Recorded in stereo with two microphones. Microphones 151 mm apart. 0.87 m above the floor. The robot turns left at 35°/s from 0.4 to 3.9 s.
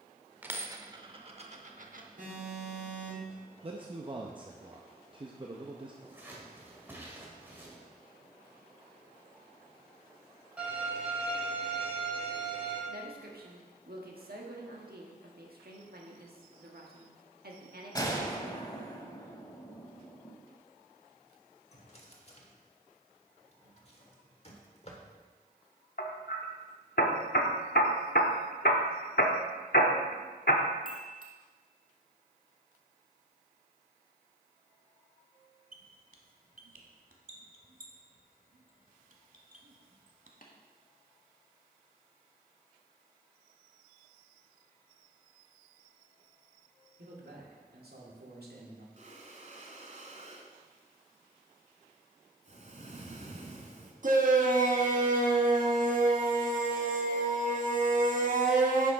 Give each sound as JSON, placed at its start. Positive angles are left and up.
{"t": 0.4, "sound": "a dropped coin", "side_deg": -10, "distance_m": 0.9}
{"t": 2.2, "sound": "an alarm", "azimuth_deg": -110, "distance_m": 3.5}
{"t": 3.6, "sound": "a man speaking", "side_deg": -40, "distance_m": 0.6}
{"t": 6.0, "sound": "scissors", "side_deg": -15, "distance_m": 2.0}
{"t": 10.6, "sound": "a violin", "side_deg": -10, "distance_m": 4.0}
{"t": 12.9, "sound": "a woman speaking", "side_deg": -70, "distance_m": 1.5}
{"t": 17.9, "sound": "a gunshot", "side_deg": 25, "distance_m": 1.0}
{"t": 21.7, "sound": "a drawer", "side_deg": 40, "distance_m": 1.3}
{"t": 26.0, "sound": "hammering", "side_deg": 75, "distance_m": 0.9}
{"t": 30.9, "sound": "a chime", "side_deg": 55, "distance_m": 1.2}
{"t": 35.7, "sound": "a squeak", "side_deg": -60, "distance_m": 1.2}
{"t": 40.4, "sound": "tapping", "side_deg": 60, "distance_m": 1.3}
{"t": 47.0, "sound": "a man speaking", "side_deg": -75, "distance_m": 2.0}
{"t": 49.0, "sound": "breathing", "side_deg": -50, "distance_m": 1.4}
{"t": 54.0, "sound": "a shout", "side_deg": -55, "distance_m": 1.5}